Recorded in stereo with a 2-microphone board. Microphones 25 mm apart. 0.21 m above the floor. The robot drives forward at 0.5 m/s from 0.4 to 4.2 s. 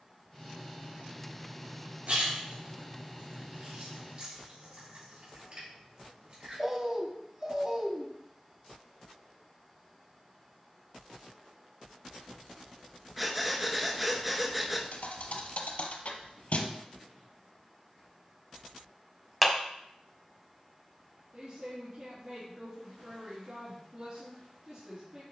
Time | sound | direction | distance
2.1 | a splash | 65° right (ahead or behind) | 2.5 m
6.6 | a bird | 25° right (ahead or behind) | 0.9 m
13.2 | breathing | 10° right (ahead or behind) | 0.8 m
14.9 | a thud | 70° left (ahead or behind) | 0.9 m
19.4 | a clap | 5° left (ahead or behind) | 0.8 m
21.3 | a woman speaking | 45° right (ahead or behind) | 3 m